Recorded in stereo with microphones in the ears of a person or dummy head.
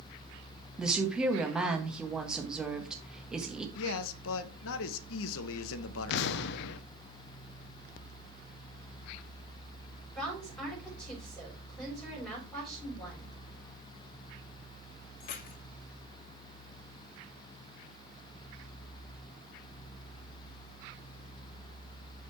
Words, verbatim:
The superior man, he once observed, is e- Yes, but not as easily as in the butter. Braum's Arnica Tooth Soap, Cleanser and Mouthwash in one.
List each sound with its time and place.
0.8 s a woman speaking: 5° right (ahead or behind), 1.7 m
3.8 s a man speaking: 75° left (ahead or behind), 1.2 m
6.1 s an explosion: 60° left (ahead or behind), 0.7 m
10.2 s a woman speaking: 10° left (ahead or behind), 5.5 m
15.2 s keys jangling: 45° left (ahead or behind), 0.9 m